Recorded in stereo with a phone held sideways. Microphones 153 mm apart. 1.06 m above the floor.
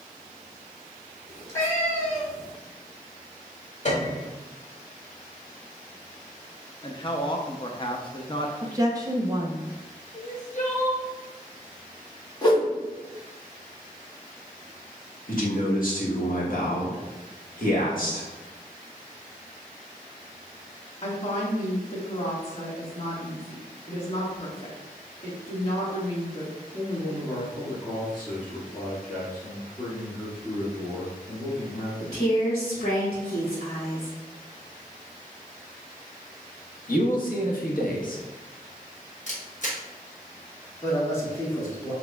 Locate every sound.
1.3 s a cat meowing: 25° left (ahead or behind), 2 m; by 2.5 s 10° right (ahead or behind), 1.0 m
3.9 s a piano: 50° left (ahead or behind), 1.2 m
6.8 s a man speaking: 30° left (ahead or behind), 0.5 m
8.6 s a woman speaking: 25° right (ahead or behind), 0.8 m
10.1 s crying: 55° left (ahead or behind), 0.9 m
12.4 s a whoosh: 25° left (ahead or behind), 1.2 m
15.3 s a man speaking: 65° left (ahead or behind), 1.5 m
21.0 s a woman speaking: 40° left (ahead or behind), 1.6 m
26.7 s a man speaking: 30° left (ahead or behind), 1.6 m
32.0 s a woman speaking: 65° left (ahead or behind), 1.7 m
36.9 s a man speaking: 65° left (ahead or behind), 1.2 m
39.3 s a camera shutter: 55° left (ahead or behind), 1.1 m
40.8 s a man speaking: 20° left (ahead or behind), 1.3 m